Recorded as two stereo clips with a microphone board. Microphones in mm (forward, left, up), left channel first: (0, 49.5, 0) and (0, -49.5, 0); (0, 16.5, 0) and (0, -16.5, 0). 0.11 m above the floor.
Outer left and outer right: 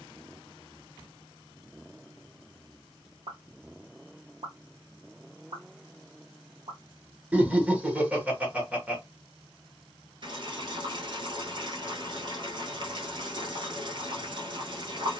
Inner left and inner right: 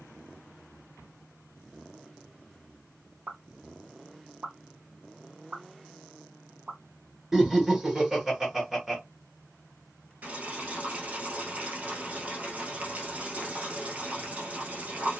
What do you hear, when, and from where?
3.3 s a pop: 60° right (ahead or behind), 0.8 m
7.3 s laughter: 15° right (ahead or behind), 1.5 m
10.2 s boiling: 55° right (ahead or behind), 1.3 m